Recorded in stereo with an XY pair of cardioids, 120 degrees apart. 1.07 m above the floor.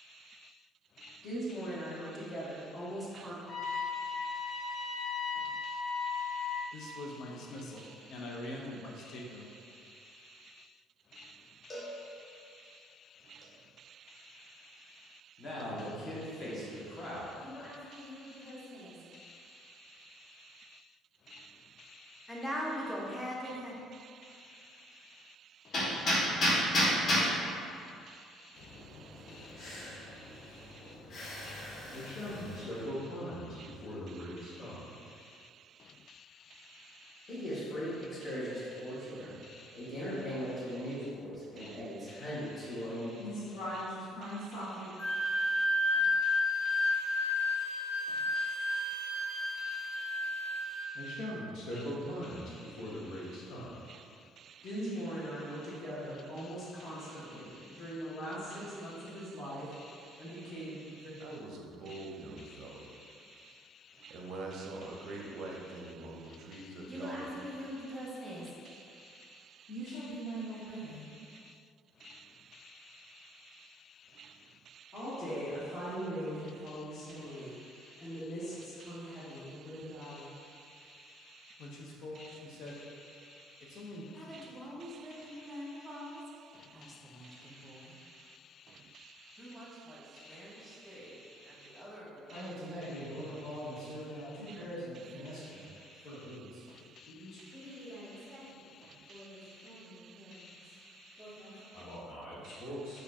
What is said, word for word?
Dinsmore and I were together, almost confident. This was my dismissal, and I re-entered my stateroom. Now the kid faced the crowd. And now we go hand in hand. I shouted several times before the raid stopped. He gives free excursions to poor children. A dinner family to the newsboys and aids hundreds who are in his rise is crying softly. I shouted several times before the raid stopped. Dinsmore and I were together almost constantly during the last six months of his life and became the I was a bold young fellow. And when I saw a great white thing among the trees of You asked me who the person is. You shall be my librarian. All day a fine rain had fallen slowly, and the mists hung heavy over the valley. When she spoke, she said, "It's only..." "Haven't you always lived in the land of Oz?" asked the Munchkin boy. Two months like Spanish stayed, and the other... I had to make a little ball and serve out two pairs of canisters for boots. Really unexpected for his family. I'm all right, folks.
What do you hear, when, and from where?
1.2 s a woman speaking: 55° left, 1.2 m; by 3.4 s 15° right, 0.7 m
3.5 s a trumpet: 55° left, 1.7 m
6.7 s a man speaking: 65° left, 0.6 m
11.7 s a cowbell: 20° left, 0.8 m
15.4 s a man speaking: 40° left, 1.0 m
17.4 s a woman speaking: 45° left, 1.2 m
22.3 s a woman speaking: 5° left, 0.6 m
25.7 s hammering: 50° left, 1.1 m
28.6 s breathing: 50° left, 0.6 m
31.9 s a man speaking: 65° left, 1.5 m
37.3 s a man speaking: 35° left, 1.5 m
43.2 s a woman speaking: 65° left, 1.0 m
45.0 s a flute: 35° left, 0.7 m
51.0 s a man speaking: 65° left, 0.8 m
54.6 s a woman speaking: 50° left, 1.2 m
61.2 s a man speaking: 60° right, 0.6 m
66.9 s a woman speaking: 20° right, 0.7 m
69.7 s a woman speaking: 60° left, 0.8 m
74.9 s a woman speaking: 40° left, 1.0 m
81.6 s a man speaking: 65° left, 0.7 m
84.1 s a woman speaking: 15° right, 0.6 m
89.4 s a woman speaking: straight ahead, 1.0 m
92.3 s a man speaking: 50° left, 1.7 m
97.5 s a woman speaking: 15° left, 1.9 m
101.7 s a man speaking: 70° left, 1.1 m